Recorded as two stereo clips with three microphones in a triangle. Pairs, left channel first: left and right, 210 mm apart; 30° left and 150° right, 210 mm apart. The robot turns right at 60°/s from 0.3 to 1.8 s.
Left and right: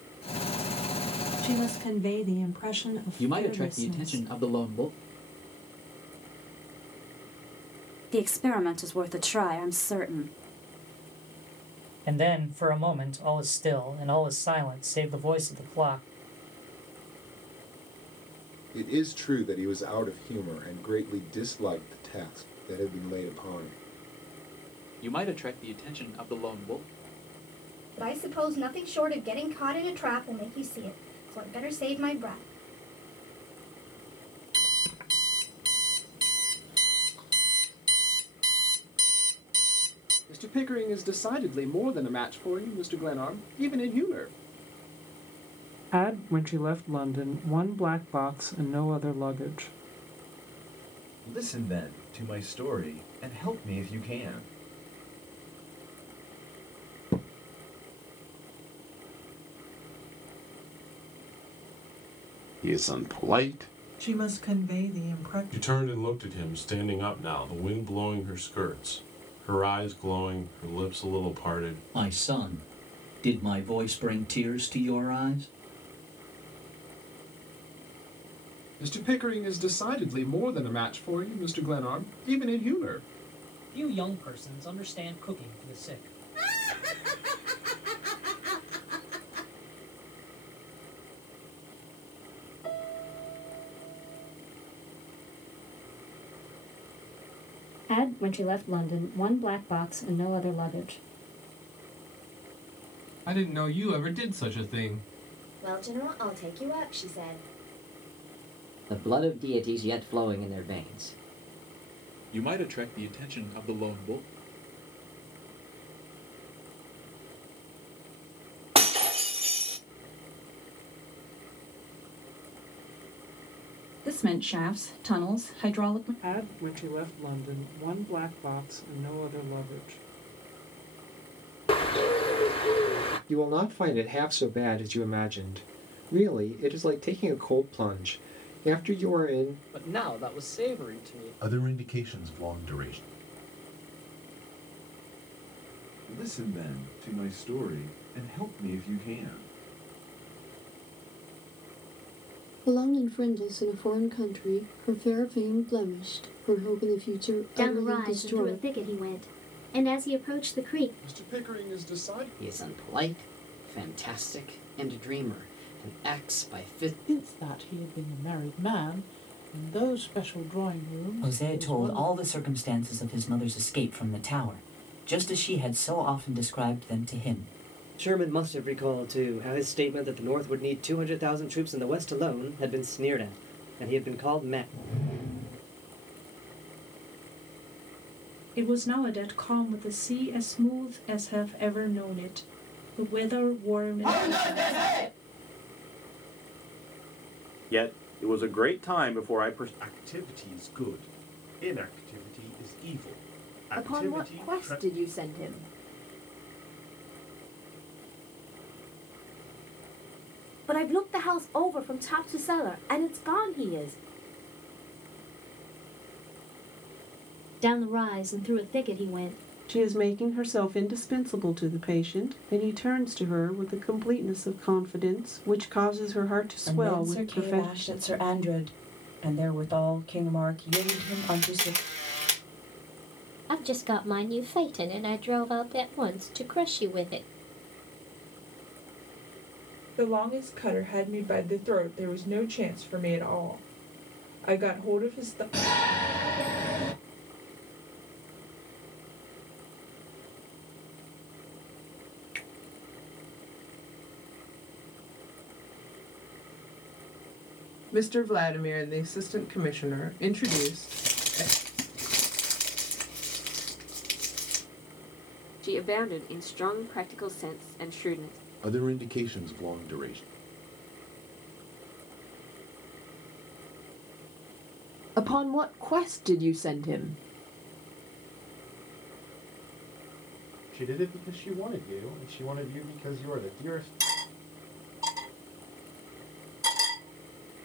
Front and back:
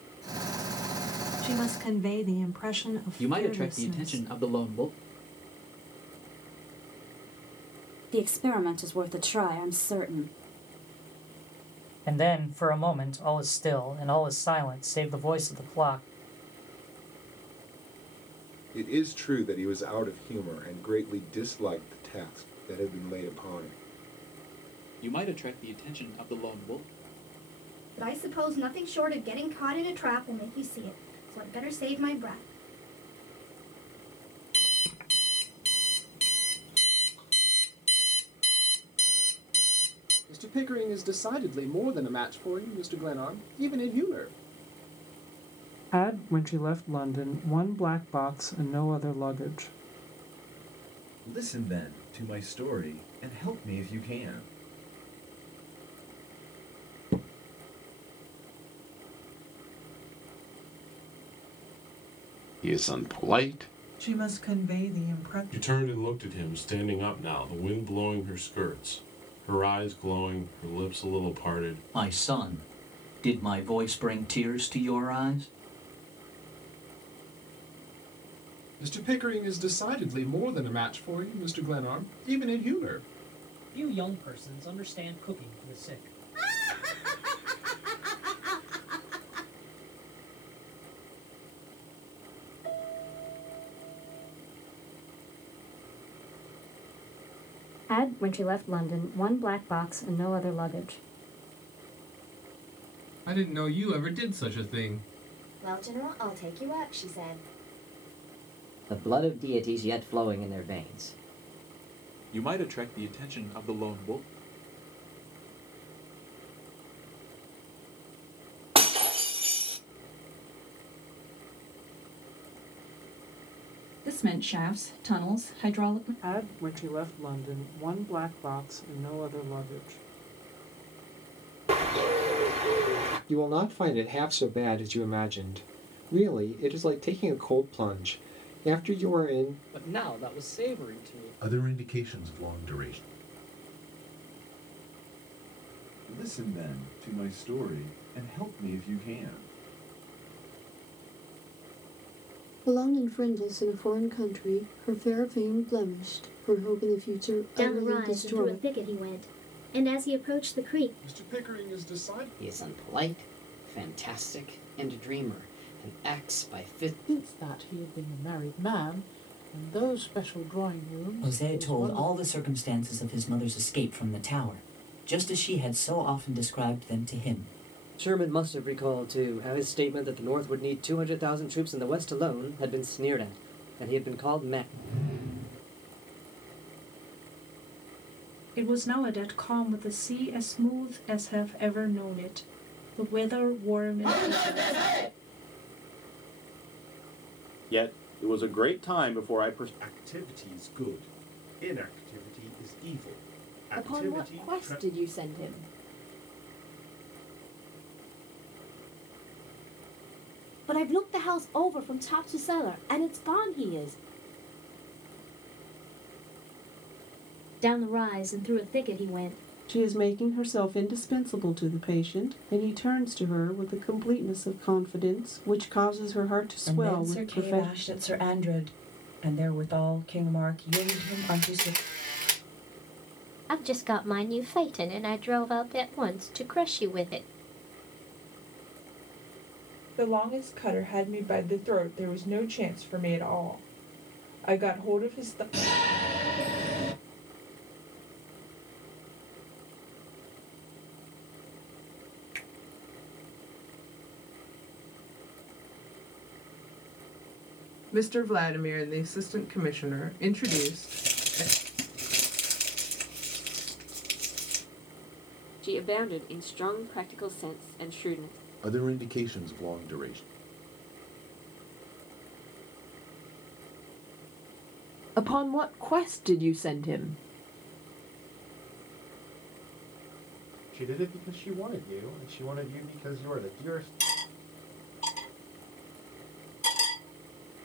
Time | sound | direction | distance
1.4 | a woman speaking | 105° left | 1.3 m
3.2 | a man speaking | 100° left | 0.9 m
8.1 | a woman speaking | straight behind | 0.8 m
12.1 | a man speaking | 40° right | 1.5 m
18.7 | a man speaking | 95° left | 1.0 m
25.0 | a man speaking | 10° left | 0.9 m
28.0 | a woman speaking | 175° right | 2.5 m
34.5 | an alarm clock | 25° right | 0.6 m
40.3 | a man speaking | 165° left | 0.7 m
45.9 | a woman speaking | 25° right | 0.7 m
51.2 | a man speaking | 175° right | 2 m
57.1 | a thud | 160° left | 2.0 m
62.6 | a man speaking | 45° right | 0.7 m
64.0 | a woman speaking | 165° right | 3.5 m
65.5 | a man speaking | 25° left | 1.7 m
71.9 | a man speaking | 65° right | 1.7 m
78.8 | a man speaking | 170° left | 2.5 m
83.7 | a man speaking | 175° right | 2.5 m
86.3 | laughter | 150° right | 2.5 m
92.6 | a piano | 175° left | 3.5 m
97.9 | a woman speaking | 100° left | 0.8 m
103.3 | a man speaking | 170° right | 4 m
105.6 | a woman speaking | 135° right | 1.7 m
108.9 | a man speaking | 100° right | 0.9 m
112.3 | a man speaking | 75° right | 1.0 m
118.8 | breaking glass | 115° right | 0.6 m
124.0 | a woman speaking | 175° right | 1.6 m
126.2 | a woman speaking | 80° right | 1.0 m
131.7 | a bird | 155° left | 0.7 m
133.3 | a man speaking | 110° right | 0.9 m
139.7 | a man speaking | straight ahead | 1.3 m
141.4 | a man speaking | 165° right | 3 m
146.1 | a man speaking | 160° right | 1.7 m
152.7 | a woman speaking | 75° left | 0.8 m
157.6 | a woman speaking | 175° left | 3.5 m
161.0 | a man speaking | 155° right | 1.9 m
162.4 | a man speaking | 130° right | 1.0 m
167.1 | a woman speaking | 75° left | 0.9 m
171.2 | a man speaking | 15° left | 1.7 m
178.0 | a man speaking | 100° right | 0.9 m
184.7 | a whoosh | 170° left | 2.5 m
188.6 | a woman speaking | 140° right | 2 m
194.0 | a shout | 165° right | 3 m
197.7 | a man speaking | 30° left | 0.8 m
199.8 | a man speaking | 175° left | 3 m
203.8 | a woman speaking | 155° right | 0.8 m
210.7 | a woman speaking | 20° left | 1.2 m
217.6 | a woman speaking | 135° right | 1.3 m
219.7 | a woman speaking | 10° right | 1.0 m
226.7 | a woman speaking | 150° right | 2.5 m
230.7 | a camera shutter | 130° right | 1.1 m
233.5 | a woman speaking | 70° right | 0.8 m
240.0 | a woman speaking | 125° right | 1.3 m
245.5 | a shout | 170° left | 2.5 m
252.3 | a finger snap | 165° left | 1.1 m
257.9 | a woman speaking | 150° left | 1.7 m
260.4 | crumpling | 175° left | 2.5 m
265.6 | a woman speaking | 50° left | 0.7 m
268.6 | a man speaking | 110° right | 0.8 m
275.2 | a woman speaking | 80° right | 0.7 m
280.7 | a man speaking | 155° left | 1.5 m
284.0 | cutlery clinking | 20° right | 1.0 m